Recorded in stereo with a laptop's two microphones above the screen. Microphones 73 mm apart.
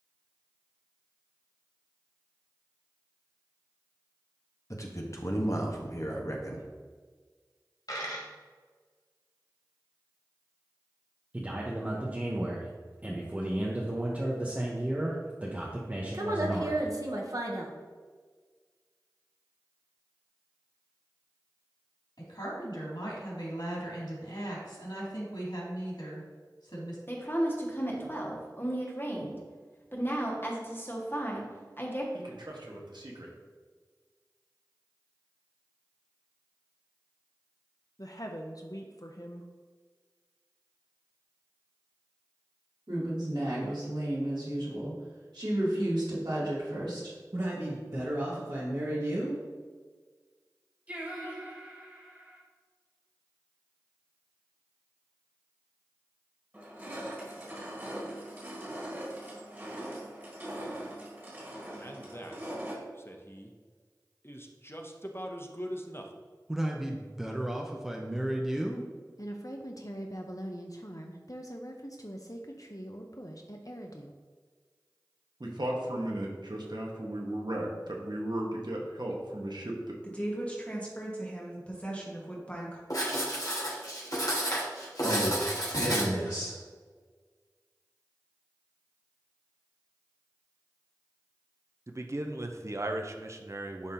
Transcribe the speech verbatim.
That's a good twenty miles from here, I reckon. He died in the month of January, and before the end of the winter of the same year, the Gothic nation Come was on up born. here and see my find-out. A carpenter might have a ladder and an axe, and I think we have neither, said Miss They promised to come at twelve, only it rained. But now, as it is so fine, I dare He can trust her with the secret. The heavens weep for him. Reuben's nag was lame as usual. She refused to budge at first. Would I be better off if I married you? And that, said he, is just about as good as nothing. Would I be better off if I married you? In a fragmentary Babylonian charm, there is a reference to a sacred tree or bush at Eridu. We thought for a minute, just after we were wrecked, that we were to get help from a ship that... The deed which transferred to him the possession of Woodbine... Oh, bitterness. To begin with, the Irish missionary work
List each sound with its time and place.
4.7 s a man speaking: 45° left (ahead or behind), 1.1 m
7.9 s a dropped coin: 60° left (ahead or behind), 1.5 m
11.3 s a man speaking: 20° right (ahead or behind), 0.9 m
16.1 s a woman speaking: 50° right (ahead or behind), 1.0 m
22.2 s a woman speaking: 80° left, 2.5 m
27.1 s a woman speaking: 30° left (ahead or behind), 1.7 m
32.1 s a man speaking: 80° right, 1.3 m
38.0 s a woman speaking: 55° left (ahead or behind), 0.5 m
42.9 s a woman speaking: 80° right, 2.5 m
47.3 s a man speaking: 50° right (ahead or behind), 1.4 m
50.9 s singing: 20° right (ahead or behind), 2 m
56.5 s crushing: 30° right (ahead or behind), 1.7 m
61.8 s a man speaking: 35° left (ahead or behind), 0.5 m
66.5 s a man speaking: 5° right (ahead or behind), 0.7 m
69.2 s a woman speaking: 50° left (ahead or behind), 0.5 m
75.4 s a man speaking: 75° right (ahead or behind), 1.1 m
80.0 s a woman speaking: 15° left (ahead or behind), 1.4 m
82.9 s writing: 55° left (ahead or behind), 2 m
85.0 s a man speaking: 70° left (ahead or behind), 1.1 m
91.9 s a man speaking: 40° right (ahead or behind), 0.5 m